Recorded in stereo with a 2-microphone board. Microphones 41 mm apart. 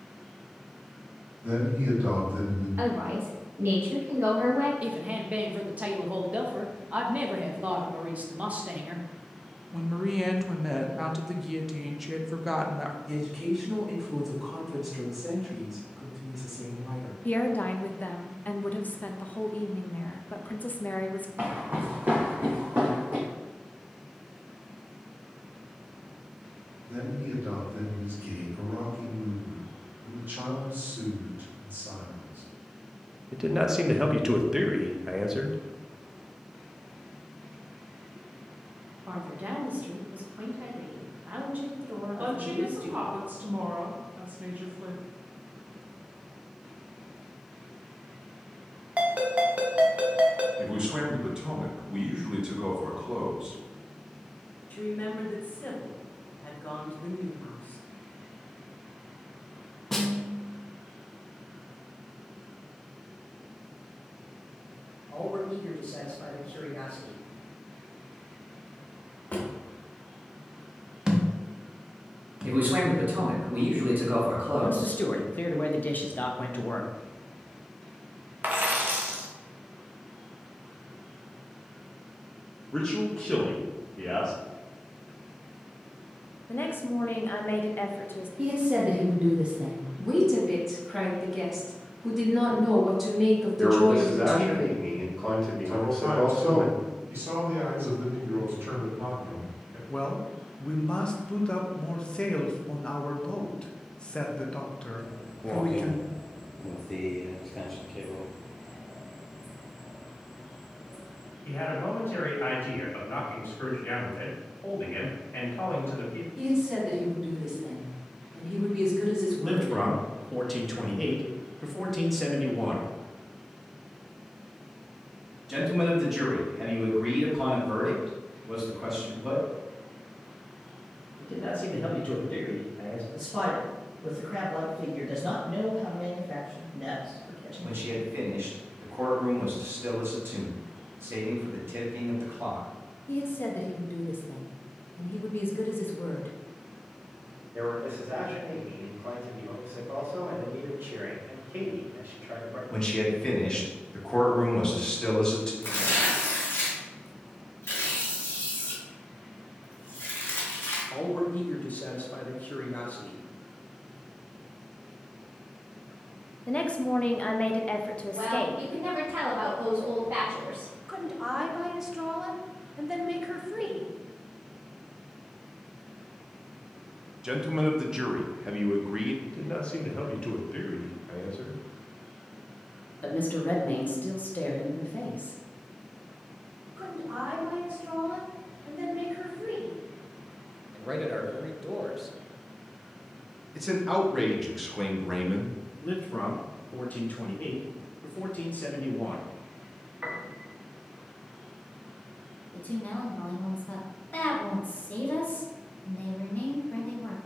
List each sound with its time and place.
1.4 s a man speaking: 40° right (ahead or behind), 1.9 m
2.8 s a woman speaking: 65° right (ahead or behind), 1.5 m
4.8 s a woman speaking: 35° right (ahead or behind), 0.7 m
9.7 s a woman speaking: 5° right (ahead or behind), 0.6 m
13.1 s a woman speaking: 5° right (ahead or behind), 2 m
17.2 s a woman speaking: 45° left (ahead or behind), 0.5 m
21.4 s footsteps: 55° right (ahead or behind), 1.8 m; by 23.3 s 45° right (ahead or behind), 2.5 m
26.9 s a man speaking: 55° right (ahead or behind), 1.8 m
33.3 s a man speaking: 10° right (ahead or behind), 0.6 m
39.1 s a woman speaking: 45° right (ahead or behind), 1.1 m
42.2 s a woman speaking: 40° right (ahead or behind), 0.8 m
49.0 s a ringtone: 35° right (ahead or behind), 0.7 m
50.6 s a man speaking: 20° right (ahead or behind), 1.3 m
54.7 s a woman speaking: 45° left (ahead or behind), 0.9 m
59.9 s a snare drum: 10° left (ahead or behind), 0.6 m
65.1 s a man speaking: 35° left (ahead or behind), 1.4 m
69.3 s a drawer: 40° left (ahead or behind), 0.9 m
71.1 s a thud: 20° right (ahead or behind), 0.6 m
72.4 s a man speaking: 50° right (ahead or behind), 1.2 m
74.6 s a man speaking: 45° left (ahead or behind), 0.7 m
78.4 s a dropped coin: 55° right (ahead or behind), 0.9 m
82.7 s a man speaking: 10° left (ahead or behind), 0.9 m
86.5 s a woman speaking: 60° left (ahead or behind), 0.7 m
88.4 s a woman speaking: 30° right (ahead or behind), 0.7 m
90.0 s a woman speaking: 5° right (ahead or behind), 2.0 m
93.6 s a man speaking: 15° left (ahead or behind), 1.3 m
95.7 s a man speaking: 75° right (ahead or behind), 2.0 m
99.9 s a man speaking: 25° left (ahead or behind), 0.7 m
105.0 s footsteps: 20° left (ahead or behind), 1.2 m; by 111.3 s 10° right (ahead or behind), 3 m
111.5 s a man speaking: 70° left (ahead or behind), 1.9 m
116.4 s a woman speaking: 15° right (ahead or behind), 2 m
119.4 s a man speaking: centre (ahead or behind), 1.2 m
125.5 s a man speaking: 5° right (ahead or behind), 1.6 m
131.2 s a man speaking: 35° left (ahead or behind), 1.0 m
133.1 s a man speaking: centre (ahead or behind), 1.4 m
137.6 s a man speaking: 80° right, 1.4 m
143.1 s a woman speaking: 60° left (ahead or behind), 0.8 m
147.5 s a man speaking: 70° right (ahead or behind), 1.8 m
152.7 s a man speaking: 20° left (ahead or behind), 1.2 m
155.6 s tearing paper: 80° left, 2 m
160.9 s a man speaking: 40° left (ahead or behind), 0.8 m
166.5 s a woman speaking: 30° left (ahead or behind), 0.5 m
168.1 s a woman speaking: 75° right (ahead or behind), 1.2 m
170.9 s a woman speaking: 10° right (ahead or behind), 0.7 m
177.2 s a man speaking: 15° right (ahead or behind), 0.7 m
179.2 s a man speaking: 30° left (ahead or behind), 0.7 m
183.0 s a woman speaking: 50° left (ahead or behind), 0.9 m
186.8 s a woman speaking: 55° right (ahead or behind), 2 m
190.7 s a man speaking: 5° right (ahead or behind), 0.7 m
193.6 s a man speaking: centre (ahead or behind), 0.8 m
195.8 s a man speaking: 45° left (ahead or behind), 1.0 m
200.0 s a piano: 35° right (ahead or behind), 0.8 m
202.5 s a woman speaking: 45° left (ahead or behind), 1.0 m